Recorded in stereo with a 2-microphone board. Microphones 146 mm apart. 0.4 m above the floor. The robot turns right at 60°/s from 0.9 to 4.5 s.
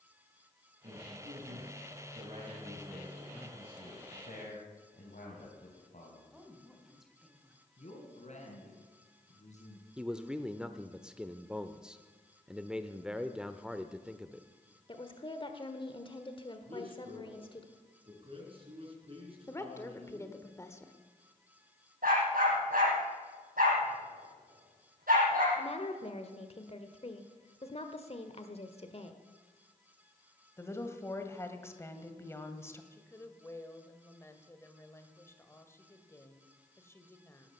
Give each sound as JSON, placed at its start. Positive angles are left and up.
{"t": 0.8, "sound": "a man speaking", "azimuth_deg": -125, "distance_m": 3.5}
{"t": 6.3, "sound": "a woman speaking", "side_deg": 0, "distance_m": 3.0}
{"t": 7.8, "sound": "a man speaking", "side_deg": 55, "distance_m": 5.0}
{"t": 10.0, "sound": "a man speaking", "side_deg": -5, "distance_m": 0.8}
{"t": 14.9, "sound": "a woman speaking", "side_deg": 35, "distance_m": 1.3}
{"t": 16.6, "sound": "a man speaking", "side_deg": -40, "distance_m": 5.0}
{"t": 19.5, "sound": "a woman speaking", "side_deg": 20, "distance_m": 1.4}
{"t": 22.0, "sound": "a dog barking", "side_deg": -75, "distance_m": 7.0}
{"t": 25.6, "sound": "a woman speaking", "side_deg": 45, "distance_m": 1.2}
{"t": 30.6, "sound": "a woman speaking", "side_deg": 15, "distance_m": 1.8}
{"t": 32.9, "sound": "a woman speaking", "side_deg": 15, "distance_m": 1.8}